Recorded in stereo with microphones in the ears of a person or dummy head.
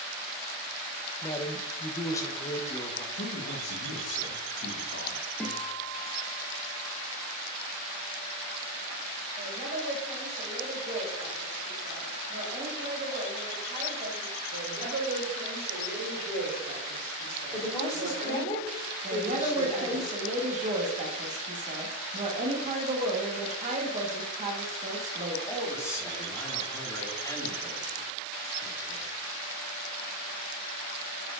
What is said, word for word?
Maar die Duitse radio gaat niet. Dat is die Duitse Zuschauer. One of the things that really great about this guitar, not only by the way, but the time that one of the things that really great about this guitar. The device is connected. One of the things that really great about this guitar, nor any part of the world in which high impulses travel so slow. All the same, I'm hungry and thirsty.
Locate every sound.
1.2 s a man speaking: 20° left (ahead or behind), 0.7 m
3.2 s a man speaking: 80° left, 1.1 m
5.4 s a guitar: 5° left (ahead or behind), 1.1 m
9.4 s a woman speaking: 50° right (ahead or behind), 3 m
14.5 s a woman speaking: 70° right (ahead or behind), 2.5 m
17.5 s a woman speaking: 25° left (ahead or behind), 3 m
19.0 s a woman speaking: 35° right (ahead or behind), 1.4 m
25.5 s a man speaking: 20° left (ahead or behind), 2 m